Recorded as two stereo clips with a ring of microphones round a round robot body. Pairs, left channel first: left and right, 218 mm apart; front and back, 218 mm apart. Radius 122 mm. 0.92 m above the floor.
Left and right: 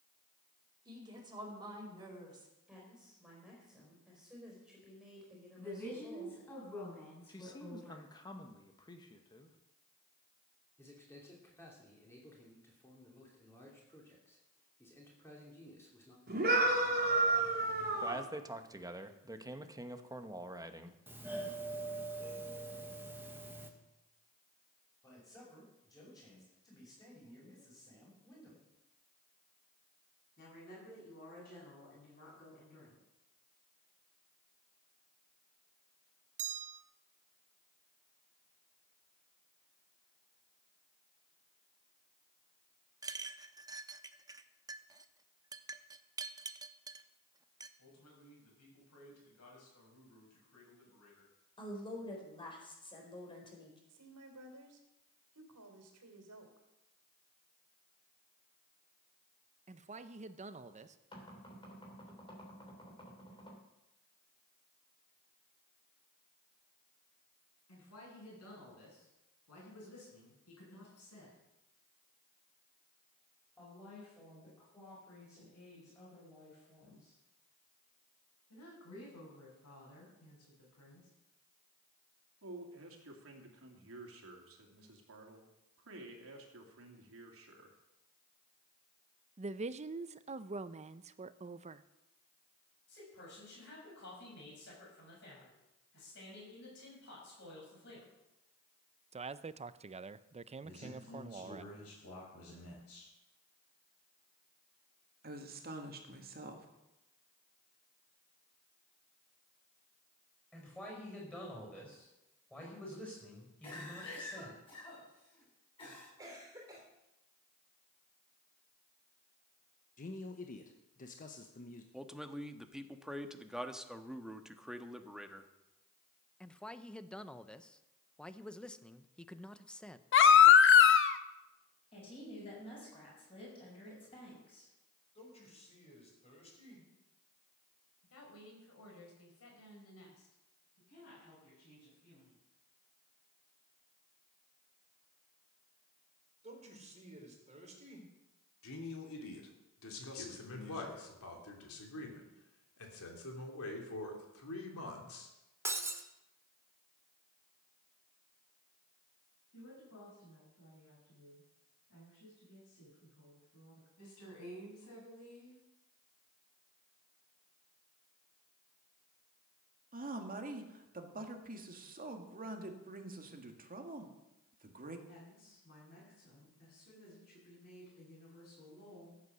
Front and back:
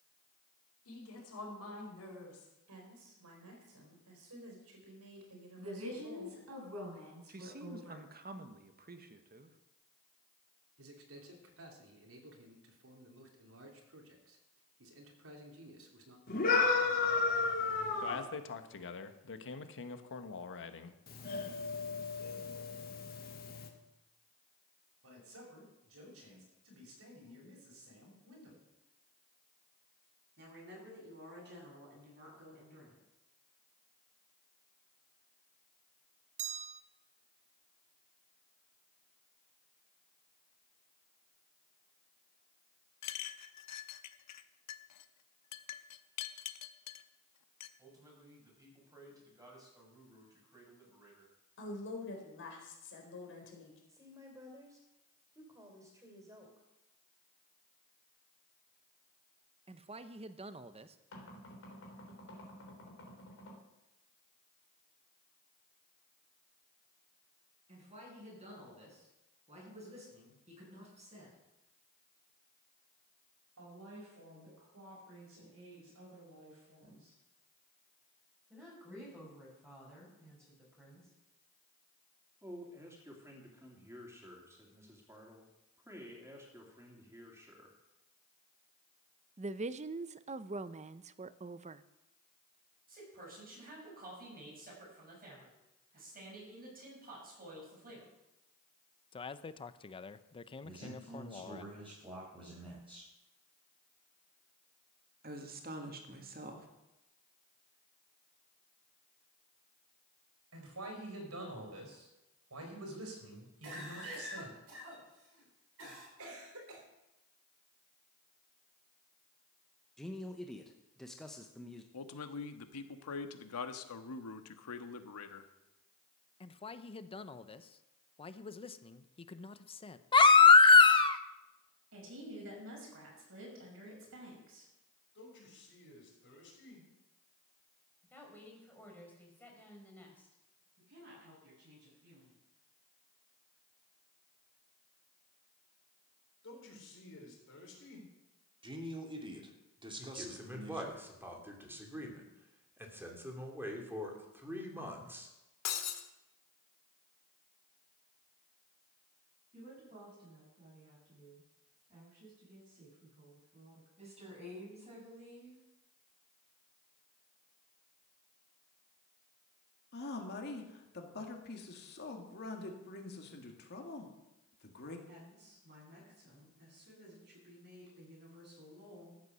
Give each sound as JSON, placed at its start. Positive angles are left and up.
{"t": 0.8, "sound": "a woman speaking", "azimuth_deg": -20, "distance_m": 4.5}
{"t": 2.7, "sound": "a woman speaking", "azimuth_deg": -175, "distance_m": 4.0}
{"t": 5.6, "sound": "a woman speaking", "azimuth_deg": 170, "distance_m": 7.0}
{"t": 7.3, "sound": "a man speaking", "azimuth_deg": 155, "distance_m": 1.3}
{"t": 10.8, "sound": "a man speaking", "azimuth_deg": 170, "distance_m": 3.0}
{"t": 16.3, "sound": "a scream", "azimuth_deg": -50, "distance_m": 3.0}
{"t": 18.0, "sound": "a man speaking", "azimuth_deg": -20, "distance_m": 1.1}
{"t": 21.1, "sound": "a doorbell", "azimuth_deg": -15, "distance_m": 1.7}
{"t": 25.0, "sound": "a man speaking", "azimuth_deg": 165, "distance_m": 6.0}
{"t": 30.4, "sound": "a woman speaking", "azimuth_deg": 145, "distance_m": 9.0}
{"t": 36.4, "sound": "a bell", "azimuth_deg": -135, "distance_m": 0.6}
{"t": 43.0, "sound": "a clink", "azimuth_deg": -15, "distance_m": 0.8}
{"t": 47.8, "sound": "a man speaking", "azimuth_deg": 105, "distance_m": 6.5}
{"t": 51.6, "sound": "a woman speaking", "azimuth_deg": 25, "distance_m": 4.5}
{"t": 53.9, "sound": "a woman speaking", "azimuth_deg": -105, "distance_m": 3.0}
{"t": 59.7, "sound": "a man speaking", "azimuth_deg": -130, "distance_m": 0.7}
{"t": 61.1, "sound": "knocking", "azimuth_deg": 25, "distance_m": 3.5}
{"t": 67.7, "sound": "a man speaking", "azimuth_deg": 120, "distance_m": 8.5}
{"t": 73.6, "sound": "a woman speaking", "azimuth_deg": 170, "distance_m": 5.5}
{"t": 78.5, "sound": "a woman speaking", "azimuth_deg": 100, "distance_m": 6.0}
{"t": 82.4, "sound": "a man speaking", "azimuth_deg": -100, "distance_m": 2.5}
{"t": 89.4, "sound": "a woman speaking", "azimuth_deg": -135, "distance_m": 0.5}
{"t": 92.9, "sound": "a man speaking", "azimuth_deg": 135, "distance_m": 7.0}
{"t": 99.1, "sound": "a man speaking", "azimuth_deg": -50, "distance_m": 0.5}
{"t": 100.6, "sound": "a man speaking", "azimuth_deg": 115, "distance_m": 5.0}
{"t": 105.2, "sound": "a woman speaking", "azimuth_deg": -135, "distance_m": 1.8}
{"t": 110.5, "sound": "a man speaking", "azimuth_deg": 175, "distance_m": 5.0}
{"t": 113.6, "sound": "a cough", "azimuth_deg": 160, "distance_m": 9.0}
{"t": 116.2, "sound": "a cough", "azimuth_deg": -165, "distance_m": 3.5}
{"t": 120.0, "sound": "a man speaking", "azimuth_deg": 85, "distance_m": 1.1}
{"t": 121.9, "sound": "a man speaking", "azimuth_deg": 0, "distance_m": 1.2}
{"t": 126.4, "sound": "a man speaking", "azimuth_deg": 10, "distance_m": 0.7}
{"t": 130.1, "sound": "a baby crying", "azimuth_deg": 65, "distance_m": 0.8}
{"t": 131.9, "sound": "a woman speaking", "azimuth_deg": 160, "distance_m": 6.5}
{"t": 135.2, "sound": "a man speaking", "azimuth_deg": 30, "distance_m": 5.5}
{"t": 138.0, "sound": "a woman speaking", "azimuth_deg": 80, "distance_m": 5.0}
{"t": 140.8, "sound": "a woman speaking", "azimuth_deg": 145, "distance_m": 7.0}
{"t": 146.4, "sound": "a man speaking", "azimuth_deg": -35, "distance_m": 4.0}
{"t": 148.6, "sound": "a man speaking", "azimuth_deg": 115, "distance_m": 2.5}
{"t": 150.0, "sound": "a man speaking", "azimuth_deg": 100, "distance_m": 3.0}
{"t": 155.7, "sound": "breaking glass", "azimuth_deg": -10, "distance_m": 1.4}
{"t": 159.5, "sound": "a woman speaking", "azimuth_deg": 125, "distance_m": 8.5}
{"t": 164.0, "sound": "a woman speaking", "azimuth_deg": 120, "distance_m": 8.0}
{"t": 169.9, "sound": "a woman speaking", "azimuth_deg": -45, "distance_m": 2.0}
{"t": 175.1, "sound": "a woman speaking", "azimuth_deg": 145, "distance_m": 9.0}